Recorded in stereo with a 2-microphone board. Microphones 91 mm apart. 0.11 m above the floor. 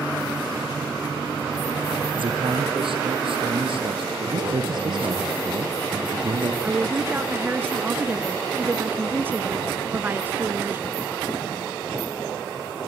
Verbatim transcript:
The client was stanislavski. This purchase was not for. I will reach out to Harrison altogether because I convinced him to provide exterior.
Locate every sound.
2.1 s a man speaking: 65° right (ahead or behind), 4.5 m; by 5.3 s 70° right (ahead or behind), 5 m
4.3 s a man speaking: 55° right (ahead or behind), 2.5 m
6.6 s a woman speaking: 20° right (ahead or behind), 1.2 m